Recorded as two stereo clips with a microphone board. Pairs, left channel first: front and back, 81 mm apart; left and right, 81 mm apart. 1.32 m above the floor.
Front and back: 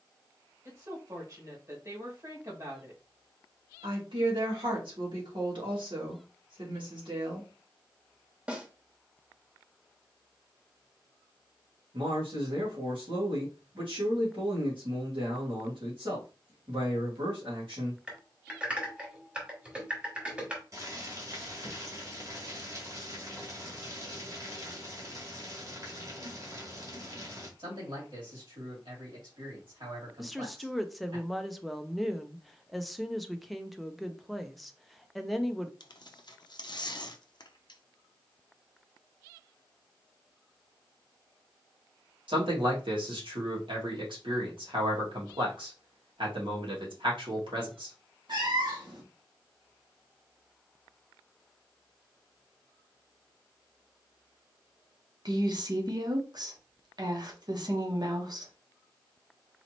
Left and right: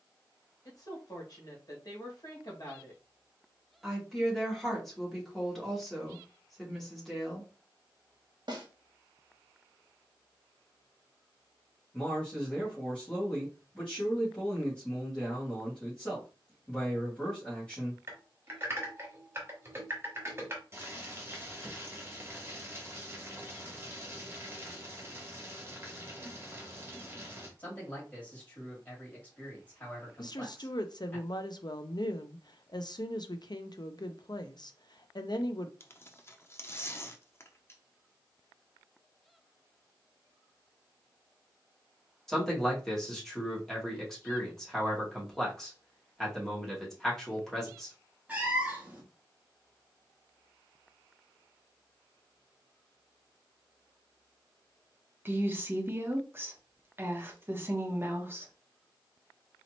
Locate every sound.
0.7 s a woman speaking: 130° left, 1.9 m
3.8 s a woman speaking: straight behind, 2 m
8.5 s a snare drum: 105° right, 1.1 m
11.9 s a man speaking: 170° left, 1.9 m
18.1 s typing on a keyboard: 115° right, 1.3 m
20.7 s boiling: 145° right, 1.6 m
27.6 s a man speaking: 160° left, 3 m
30.2 s a woman speaking: 90° left, 0.5 m
35.8 s tearing paper: 30° left, 0.5 m
42.3 s a man speaking: 175° left, 2 m
48.3 s a cat meowing: 160° right, 1.3 m
55.2 s a woman speaking: 150° right, 1.1 m